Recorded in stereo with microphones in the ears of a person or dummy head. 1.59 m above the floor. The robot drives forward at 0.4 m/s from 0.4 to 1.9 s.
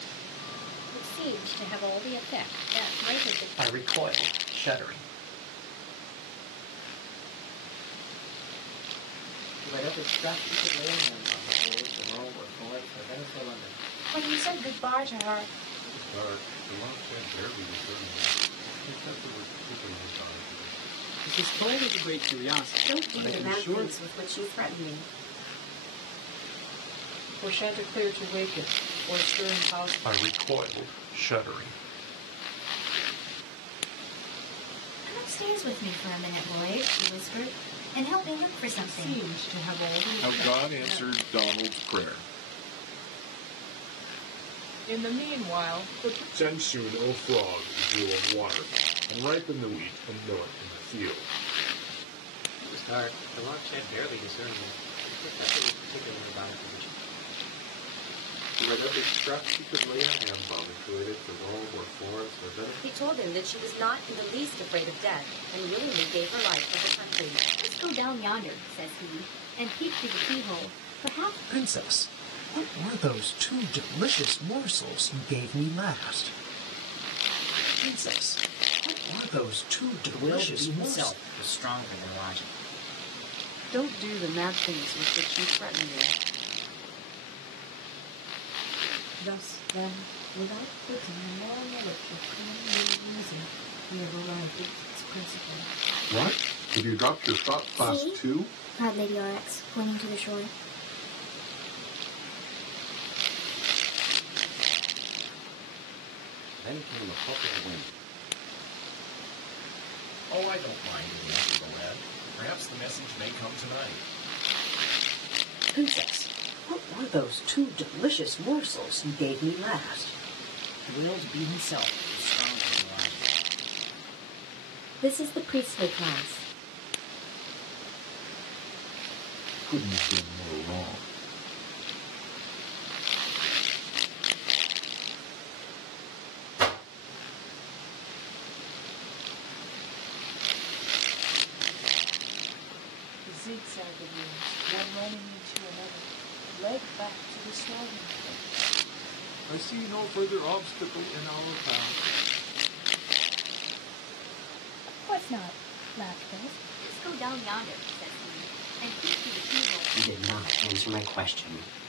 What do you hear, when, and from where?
0.9 s a woman speaking: 30° left (ahead or behind), 1.0 m; by 3.5 s 45° left (ahead or behind), 0.7 m
3.6 s a man speaking: 35° right (ahead or behind), 1.0 m
9.6 s a man speaking: 25° left (ahead or behind), 0.9 m
14.1 s a woman speaking: 5° right (ahead or behind), 1.4 m
15.8 s a man speaking: 45° right (ahead or behind), 0.8 m
21.2 s a man speaking: 75° left (ahead or behind), 0.9 m
22.9 s a woman speaking: 55° left (ahead or behind), 1.3 m
27.4 s a woman speaking: 15° right (ahead or behind), 1.2 m
30.1 s a man speaking: 75° right (ahead or behind), 0.7 m
35.1 s a woman speaking: 50° left (ahead or behind), 1.6 m
38.8 s a woman speaking: 50° left (ahead or behind), 1.6 m
40.2 s a man speaking: 45° left (ahead or behind), 0.5 m
44.9 s a woman speaking: 15° right (ahead or behind), 0.5 m
46.4 s a man speaking: 55° right (ahead or behind), 0.7 m
52.6 s a man speaking: 80° left, 0.7 m
58.6 s a man speaking: 55° left (ahead or behind), 0.7 m
62.8 s a woman speaking: 70° right (ahead or behind), 0.8 m
67.6 s a woman speaking: 35° left (ahead or behind), 0.9 m
71.5 s a woman speaking: 70° right (ahead or behind), 0.8 m
77.8 s a woman speaking: 70° left (ahead or behind), 1.1 m
80.1 s a man speaking: 70° left (ahead or behind), 0.9 m
83.7 s a woman speaking: 5° right (ahead or behind), 0.6 m
89.2 s a woman speaking: 45° left (ahead or behind), 0.9 m
96.1 s a man speaking: 10° left (ahead or behind), 1.1 m
97.8 s a woman speaking: 50° left (ahead or behind), 0.8 m
106.6 s a man speaking: 50° right (ahead or behind), 0.9 m
110.3 s a man speaking: 50° left (ahead or behind), 1.5 m
115.7 s a woman speaking: 15° right (ahead or behind), 1.3 m
120.9 s a man speaking: 40° left (ahead or behind), 0.6 m
125.0 s a woman speaking: 20° left (ahead or behind), 1.4 m
129.7 s a man speaking: centre (ahead or behind), 0.9 m
136.6 s a whoosh: 15° right (ahead or behind), 1.0 m
143.3 s a woman speaking: 20° right (ahead or behind), 1.1 m
149.5 s a man speaking: 70° left (ahead or behind), 0.5 m
154.9 s a woman speaking: 25° left (ahead or behind), 0.6 m
156.8 s a woman speaking: 5° left (ahead or behind), 0.9 m
159.9 s a woman speaking: 10° left (ahead or behind), 0.9 m